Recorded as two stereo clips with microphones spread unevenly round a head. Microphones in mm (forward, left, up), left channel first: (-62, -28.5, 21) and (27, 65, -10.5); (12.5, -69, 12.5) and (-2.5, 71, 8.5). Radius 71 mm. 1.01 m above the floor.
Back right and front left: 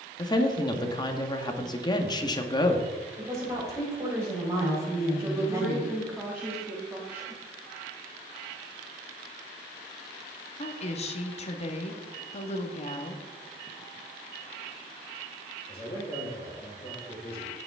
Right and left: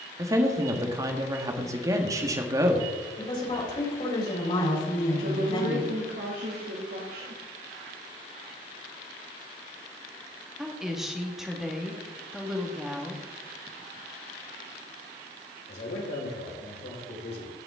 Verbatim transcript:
If anything of the kind ever happens again, she shall go." It was about three quarters of a mile from the edge of the canyon. Deliberate and cautious reflection. How is she, today, the little gal? As I went down the hill, my thoughts were busy.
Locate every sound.
0.2 s a woman speaking: 165° left, 1.5 m
3.2 s a woman speaking: 25° right, 4 m
5.2 s a woman speaking: 120° left, 2 m
10.6 s a woman speaking: 175° right, 1.6 m
15.7 s a man speaking: 80° right, 4.5 m